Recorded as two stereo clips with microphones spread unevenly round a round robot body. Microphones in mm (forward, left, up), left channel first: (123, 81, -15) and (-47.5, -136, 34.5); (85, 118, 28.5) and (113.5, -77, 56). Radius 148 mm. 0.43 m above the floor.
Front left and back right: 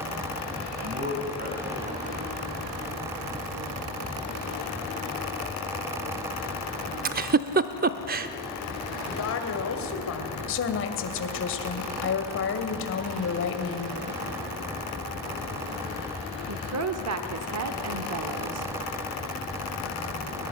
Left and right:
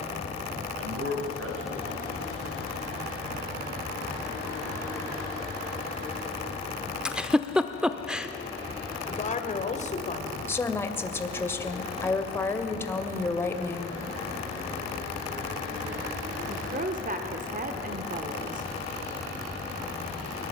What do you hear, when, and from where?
0.8 s a man speaking: 70° right, 4 m
7.0 s a giggle: 175° right, 0.6 m
9.1 s a woman speaking: 60° left, 2.5 m
10.5 s a woman speaking: 25° left, 2 m
16.5 s a woman speaking: 125° right, 1.1 m